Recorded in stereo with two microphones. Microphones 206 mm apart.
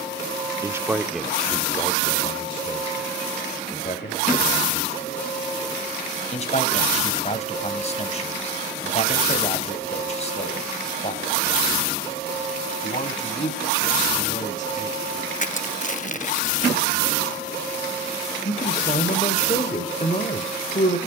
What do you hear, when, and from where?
0.6 s a man speaking: 15° right (ahead or behind), 0.8 m; by 6.0 s 45° left (ahead or behind), 3 m
6.3 s a man speaking: 30° left (ahead or behind), 3 m
12.8 s a man speaking: 40° left (ahead or behind), 3 m
15.4 s crushing: 40° left (ahead or behind), 0.7 m
18.4 s a man speaking: 35° left (ahead or behind), 1.5 m